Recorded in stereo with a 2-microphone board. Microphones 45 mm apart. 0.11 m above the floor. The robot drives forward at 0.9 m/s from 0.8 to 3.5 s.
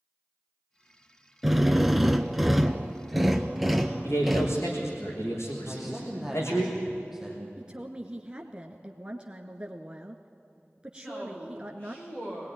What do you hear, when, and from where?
1.4 s a drill: 5° right (ahead or behind), 1.2 m; by 4.6 s centre (ahead or behind), 1.7 m
4.0 s a man speaking: 80° left, 6.5 m
5.7 s a man speaking: 10° right (ahead or behind), 5.5 m
7.6 s a woman speaking: 20° right (ahead or behind), 1.3 m
11.0 s a woman speaking: 25° left (ahead or behind), 8.5 m